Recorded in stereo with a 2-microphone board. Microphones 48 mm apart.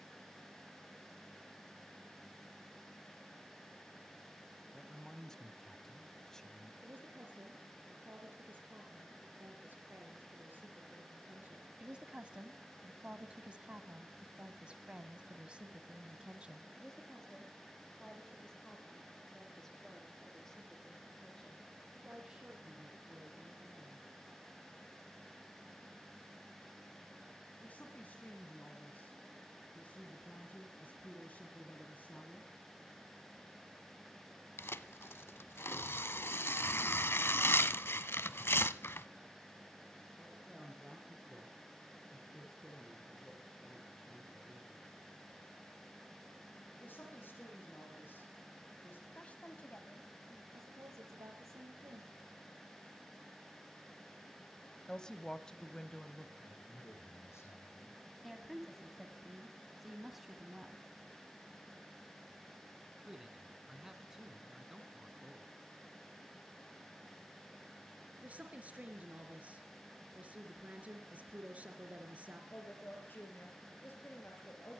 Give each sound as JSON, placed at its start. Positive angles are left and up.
{"t": 4.7, "sound": "a man speaking", "side_deg": 10, "distance_m": 1.1}
{"t": 6.8, "sound": "a woman speaking", "side_deg": -40, "distance_m": 5.5}
{"t": 11.8, "sound": "a woman speaking", "side_deg": -20, "distance_m": 1.2}
{"t": 16.8, "sound": "a woman speaking", "side_deg": 10, "distance_m": 8.0}
{"t": 21.9, "sound": "a woman speaking", "side_deg": -20, "distance_m": 7.0}
{"t": 27.6, "sound": "a woman speaking", "side_deg": 35, "distance_m": 2.0}
{"t": 34.6, "sound": "tearing paper", "side_deg": 55, "distance_m": 0.6}
{"t": 40.2, "sound": "a man speaking", "side_deg": 10, "distance_m": 8.0}
{"t": 46.8, "sound": "a woman speaking", "side_deg": 45, "distance_m": 8.0}
{"t": 49.1, "sound": "a woman speaking", "side_deg": 30, "distance_m": 1.3}
{"t": 50.5, "sound": "a woman speaking", "side_deg": -80, "distance_m": 8.0}
{"t": 54.9, "sound": "a woman speaking", "side_deg": 15, "distance_m": 1.0}
{"t": 56.4, "sound": "a man speaking", "side_deg": 70, "distance_m": 9.5}
{"t": 58.2, "sound": "a woman speaking", "side_deg": -5, "distance_m": 1.4}
{"t": 63.0, "sound": "a man speaking", "side_deg": -10, "distance_m": 2.5}
{"t": 68.2, "sound": "a woman speaking", "side_deg": -30, "distance_m": 3.0}
{"t": 72.5, "sound": "a woman speaking", "side_deg": 45, "distance_m": 4.0}